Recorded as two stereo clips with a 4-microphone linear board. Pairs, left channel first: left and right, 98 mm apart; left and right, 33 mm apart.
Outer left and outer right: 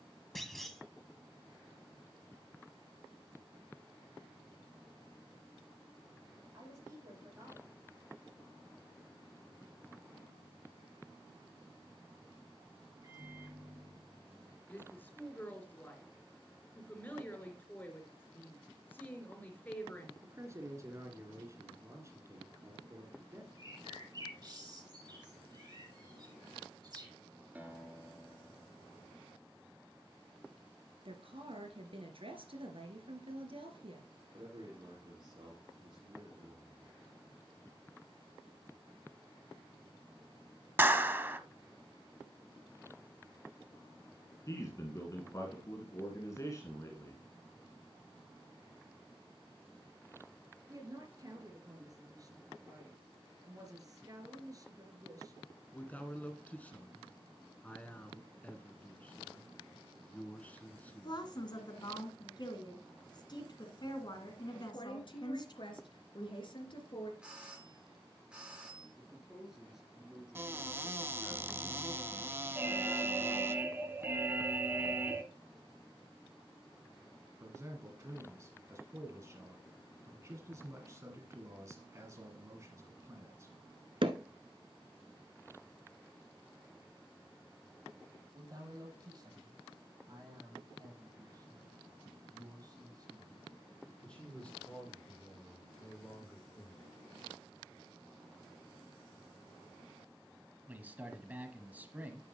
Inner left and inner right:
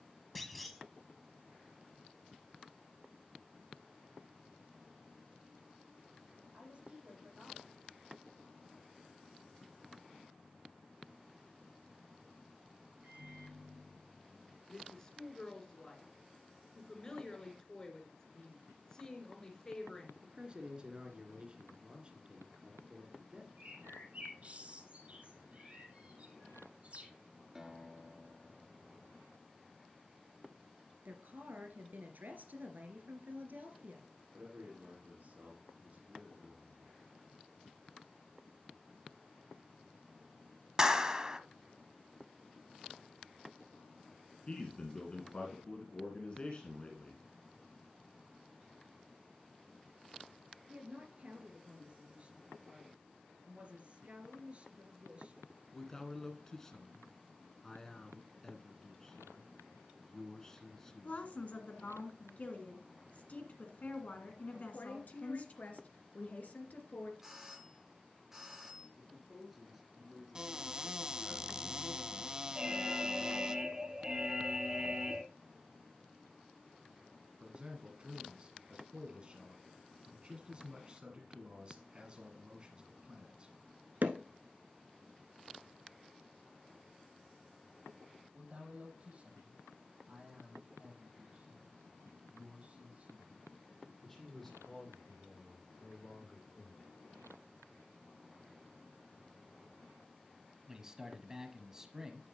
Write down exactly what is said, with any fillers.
The schoolgirls like, who familiarly toy with the seeing only favor in the President's inauguration in Washington called for the death. The card had been addressed to the lady from Philadelphia. Whatever he marked himself was good. He's been building quite a political organization lately. He had not counted upon this addition to the party, and was as scouring as she could wish. With our love to some, I am ever, dear sir, yours sincerely. Blossoms of the balm of Gilead, steeped with fair water in a vessel. According to your request, we hasten to Fort. The proposals may be. For example, dreams, as Boyd has shown, are just as much subject to laws as are the motions of the planets. With our love to some, I am ever, dear sir, yours sincerely. But she was on today, no longer in it. When he started back in the spring,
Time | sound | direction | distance
0.3 | a clunk | 5° left (ahead or behind) | 1.3 m
6.5 | a woman speaking | 30° right (ahead or behind) | 7.5 m
13.0 | a microwave | 40° right (ahead or behind) | 7 m
14.7 | a woman speaking | 20° left (ahead or behind) | 3 m
20.2 | a man speaking | 30° right (ahead or behind) | 2.5 m
23.6 | a bird | 45° right (ahead or behind) | 7 m
27.6 | a guitar | 20° right (ahead or behind) | 2 m
31.1 | a woman speaking | 65° right (ahead or behind) | 2.5 m
34.3 | a man speaking | 60° right (ahead or behind) | 3 m
40.8 | a clap | 20° right (ahead or behind) | 0.8 m
44.5 | a man speaking | 35° left (ahead or behind) | 1.9 m
50.7 | a woman speaking | 40° right (ahead or behind) | 3 m
55.7 | a man speaking | 15° left (ahead or behind) | 1.8 m
61.0 | a woman speaking | 50° left (ahead or behind) | 2 m
64.5 | a woman speaking | 55° left (ahead or behind) | 2.5 m
67.2 | a doorbell | 10° right (ahead or behind) | 4.5 m
69.0 | a man speaking | 5° right (ahead or behind) | 3 m
70.3 | a cupboard door | 25° right (ahead or behind) | 0.8 m
72.5 | an alarm | 20° right (ahead or behind) | 0.9 m
77.4 | a man speaking | 30° right (ahead or behind) | 1.5 m
84.0 | hammering | 65° right (ahead or behind) | 1.0 m
88.3 | a man speaking | 40° right (ahead or behind) | 7.5 m
94.0 | a man speaking | 10° left (ahead or behind) | 5.5 m
100.7 | a man speaking | 20° right (ahead or behind) | 1.0 m